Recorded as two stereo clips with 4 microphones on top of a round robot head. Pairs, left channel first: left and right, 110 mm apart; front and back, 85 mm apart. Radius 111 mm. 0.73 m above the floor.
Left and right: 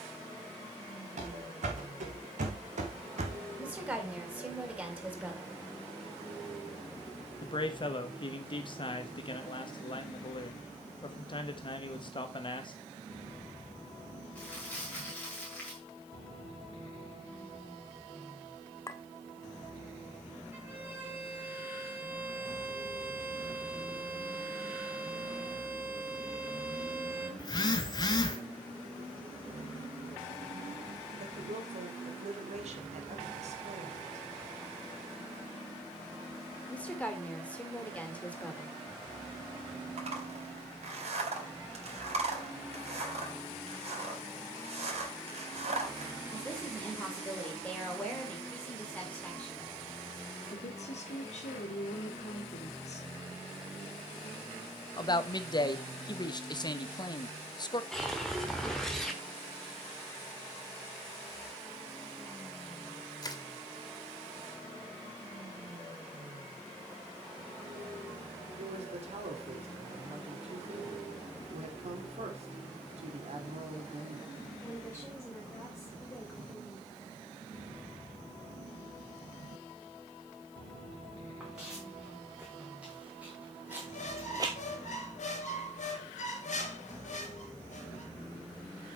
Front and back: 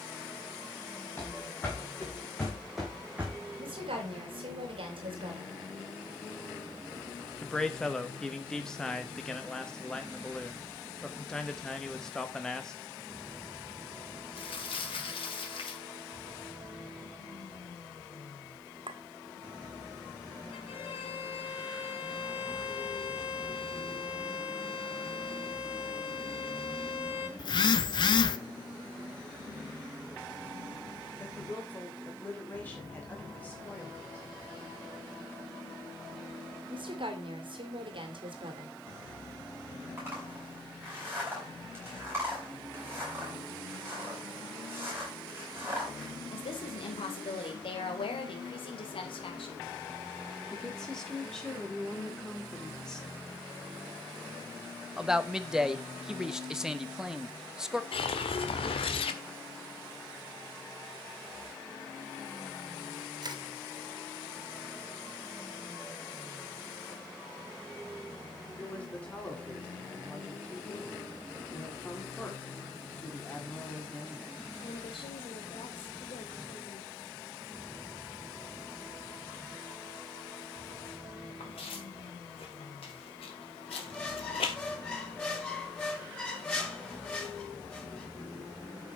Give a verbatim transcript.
Mister Gardiner soon wrote again to his brother. The brave fellow, heaving deep sighs, began at last to lighten the balloon, but from time to time he would stop and ask, Mister Gardiner soon wrote again to his brother. As this is an impossibility, they are aware of increasing dissatisfaction. The good sister of charity wanted confidence. About midday, he reached a sandy plain. Scorp-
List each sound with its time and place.
1.2 s running footsteps: 75° right, 4 m; by 3.4 s 110° right, 1.9 m
3.6 s a woman speaking: 165° right, 4 m
7.4 s a man speaking: 80° left, 1.3 m
14.3 s crumpling: 10° left, 3.5 m
18.9 s a clink: 155° left, 0.8 m
20.5 s a violin: 15° right, 2 m
27.4 s a phone buzzing: 30° left, 1.1 m
31.2 s a woman speaking: 75° right, 3 m
36.7 s a woman speaking: 165° left, 2.5 m
40.0 s a zipper: 110° right, 4.5 m
46.3 s a woman speaking: 10° left, 3 m
50.5 s a woman speaking: 80° left, 3 m
55.0 s a man speaking: 100° left, 1.2 m
57.9 s a whoosh: 5° left, 1.5 m
63.2 s crushing: 145° left, 2.5 m
68.6 s a man speaking: 80° right, 3 m
74.6 s a woman speaking: 10° left, 3.5 m
81.4 s footsteps: 5° right, 3.5 m; by 84.6 s 35° right, 0.8 m
83.7 s a squeak: 75° left, 3.5 m